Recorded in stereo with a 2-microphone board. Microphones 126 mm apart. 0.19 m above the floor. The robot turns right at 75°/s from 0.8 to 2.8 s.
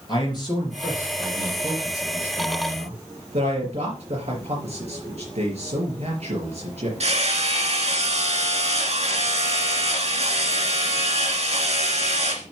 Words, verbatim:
I am so impressed by the importance of this phenomenon that I adopt the hypothesis which they so naturally suggest.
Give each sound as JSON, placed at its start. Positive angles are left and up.
{"t": 0.1, "sound": "a man speaking", "side_deg": 35, "distance_m": 4.0}
{"t": 7.0, "sound": "hammering", "side_deg": -60, "distance_m": 1.7}